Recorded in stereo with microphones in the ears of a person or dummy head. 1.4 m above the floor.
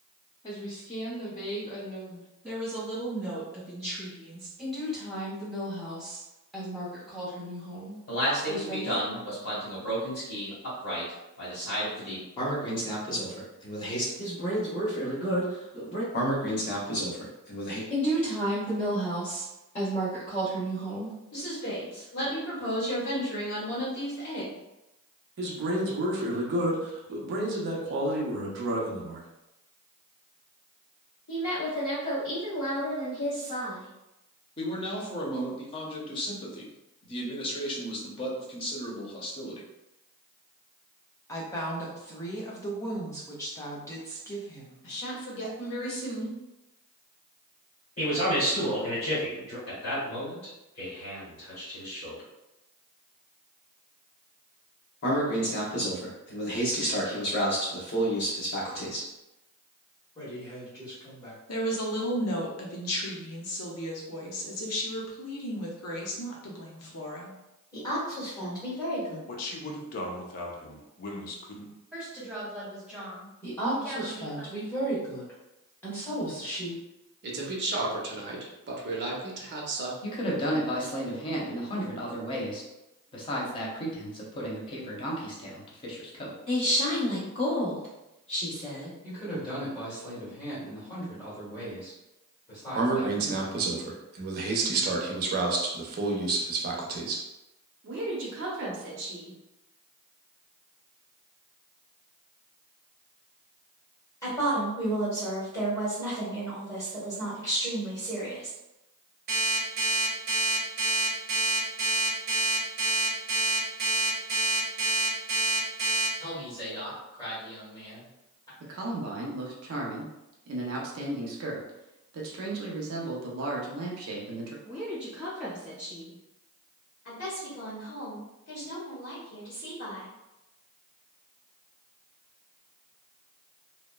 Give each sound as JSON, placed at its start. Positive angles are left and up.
{"t": 0.4, "sound": "a woman speaking", "side_deg": 30, "distance_m": 0.6}
{"t": 2.4, "sound": "a woman speaking", "side_deg": 0, "distance_m": 1.2}
{"t": 4.6, "sound": "a woman speaking", "side_deg": 0, "distance_m": 1.1}
{"t": 8.1, "sound": "a man speaking", "side_deg": 55, "distance_m": 1.6}
{"t": 12.4, "sound": "a man speaking", "side_deg": 25, "distance_m": 0.6}
{"t": 14.2, "sound": "a man speaking", "side_deg": 40, "distance_m": 1.0}
{"t": 16.1, "sound": "a man speaking", "side_deg": 50, "distance_m": 0.7}
{"t": 17.9, "sound": "a woman speaking", "side_deg": 35, "distance_m": 0.9}
{"t": 21.3, "sound": "a woman speaking", "side_deg": 60, "distance_m": 1.2}
{"t": 25.4, "sound": "a man speaking", "side_deg": -60, "distance_m": 0.6}
{"t": 31.3, "sound": "a woman speaking", "side_deg": 55, "distance_m": 1.0}
{"t": 34.6, "sound": "a man speaking", "side_deg": 35, "distance_m": 0.7}
{"t": 41.3, "sound": "a woman speaking", "side_deg": 20, "distance_m": 0.5}
{"t": 44.8, "sound": "a woman speaking", "side_deg": 70, "distance_m": 0.9}
{"t": 48.0, "sound": "a man speaking", "side_deg": 45, "distance_m": 1.5}
{"t": 49.7, "sound": "a man speaking", "side_deg": 65, "distance_m": 1.5}
{"t": 55.0, "sound": "a man speaking", "side_deg": 55, "distance_m": 0.9}
{"t": 60.1, "sound": "a man speaking", "side_deg": 20, "distance_m": 1.4}
{"t": 61.5, "sound": "a woman speaking", "side_deg": 75, "distance_m": 0.6}
{"t": 67.7, "sound": "a woman speaking", "side_deg": 20, "distance_m": 1.4}
{"t": 69.3, "sound": "a man speaking", "side_deg": 55, "distance_m": 0.5}
{"t": 71.9, "sound": "a woman speaking", "side_deg": -5, "distance_m": 1.1}
{"t": 73.4, "sound": "a woman speaking", "side_deg": 10, "distance_m": 1.1}
{"t": 77.2, "sound": "a man speaking", "side_deg": -50, "distance_m": 0.7}
{"t": 80.0, "sound": "a man speaking", "side_deg": 30, "distance_m": 0.8}
{"t": 86.5, "sound": "a woman speaking", "side_deg": 35, "distance_m": 1.1}
{"t": 89.0, "sound": "a man speaking", "side_deg": 25, "distance_m": 1.5}
{"t": 92.8, "sound": "a man speaking", "side_deg": -50, "distance_m": 0.6}
{"t": 97.8, "sound": "a woman speaking", "side_deg": -65, "distance_m": 0.7}
{"t": 104.2, "sound": "a woman speaking", "side_deg": 15, "distance_m": 1.3}
{"t": 109.3, "sound": "an alarm clock", "side_deg": -55, "distance_m": 0.9}
{"t": 116.2, "sound": "a man speaking", "side_deg": 20, "distance_m": 1.4}
{"t": 118.6, "sound": "a man speaking", "side_deg": -85, "distance_m": 0.7}
{"t": 124.7, "sound": "a woman speaking", "side_deg": -5, "distance_m": 1.2}
{"t": 127.0, "sound": "a woman speaking", "side_deg": 60, "distance_m": 1.3}